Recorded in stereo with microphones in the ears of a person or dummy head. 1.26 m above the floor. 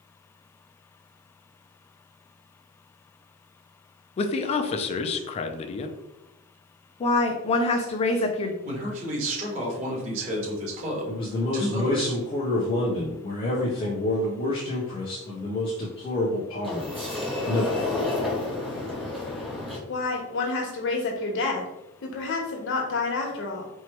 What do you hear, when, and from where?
4.2 s a man speaking: 35° left (ahead or behind), 0.6 m
7.0 s a woman speaking: 30° left (ahead or behind), 0.7 m
8.6 s a man speaking: 40° right (ahead or behind), 1.8 m
11.1 s a man speaking: 25° left (ahead or behind), 0.8 m
16.6 s a sliding door: centre (ahead or behind), 0.8 m
19.9 s a woman speaking: 70° left (ahead or behind), 1.2 m